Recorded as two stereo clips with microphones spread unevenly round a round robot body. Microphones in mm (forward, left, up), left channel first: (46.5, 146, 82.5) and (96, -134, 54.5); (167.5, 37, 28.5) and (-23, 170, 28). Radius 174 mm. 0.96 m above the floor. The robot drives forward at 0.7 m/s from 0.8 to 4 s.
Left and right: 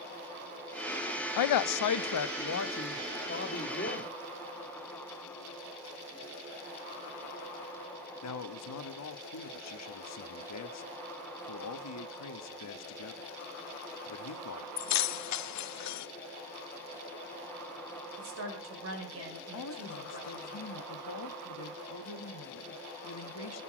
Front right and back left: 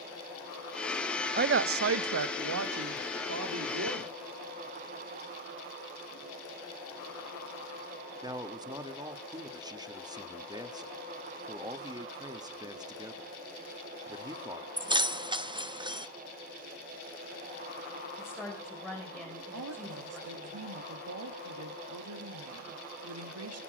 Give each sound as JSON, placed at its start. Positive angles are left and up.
{"t": 1.4, "sound": "a woman speaking", "azimuth_deg": 95, "distance_m": 0.5}
{"t": 8.2, "sound": "a man speaking", "azimuth_deg": 70, "distance_m": 1.5}
{"t": 14.8, "sound": "keys jangling", "azimuth_deg": 75, "distance_m": 0.8}
{"t": 18.2, "sound": "a woman speaking", "azimuth_deg": -125, "distance_m": 5.0}
{"t": 19.5, "sound": "a woman speaking", "azimuth_deg": 140, "distance_m": 1.3}